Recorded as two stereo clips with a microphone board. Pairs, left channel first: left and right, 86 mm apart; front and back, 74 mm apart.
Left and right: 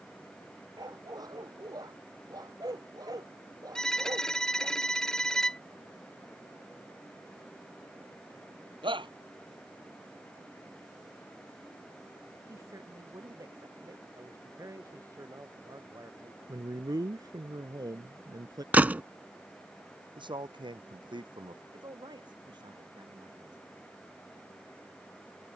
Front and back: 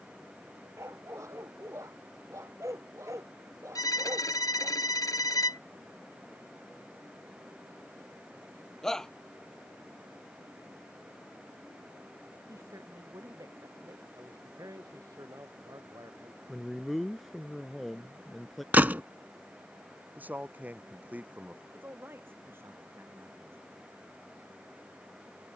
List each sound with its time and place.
0.8 s a dog barking: 130° right; by 4.8 s 135° right
3.8 s a violin: 10° left
8.8 s a shout: 85° right
12.5 s a woman speaking: 140° right
14.2 s a man speaking: 140° right
16.5 s a man speaking: 90° right
18.7 s a gunshot: 140° right
20.2 s a man speaking: 115° right
21.7 s a man speaking: 120° right